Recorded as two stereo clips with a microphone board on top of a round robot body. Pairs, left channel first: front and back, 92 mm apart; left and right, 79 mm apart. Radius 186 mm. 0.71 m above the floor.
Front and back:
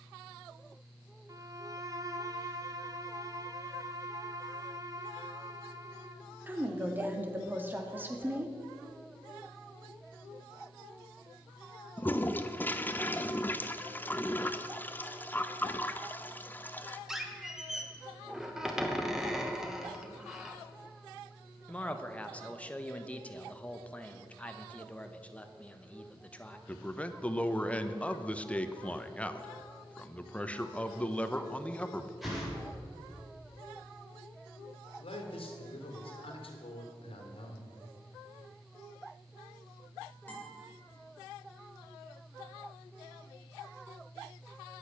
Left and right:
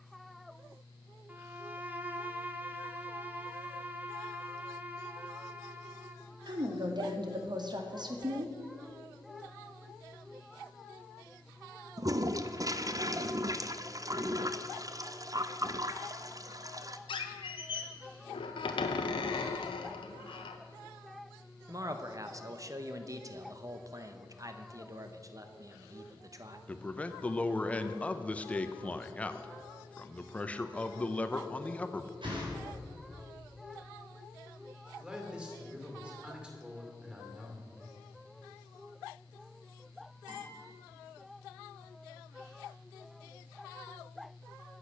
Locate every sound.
1.3 s a violin: 150° right, 1.4 m
6.5 s a woman speaking: 110° right, 2 m
12.0 s a toilet flushing: 65° right, 0.9 m
17.1 s a squeak: 95° left, 0.8 m
21.7 s a man speaking: 70° right, 1.4 m
26.7 s a man speaking: 50° left, 1.1 m
32.2 s a whoosh: 90° right, 4.5 m
35.0 s a man speaking: 10° right, 2.5 m
40.3 s a guitar: 70° right, 4.5 m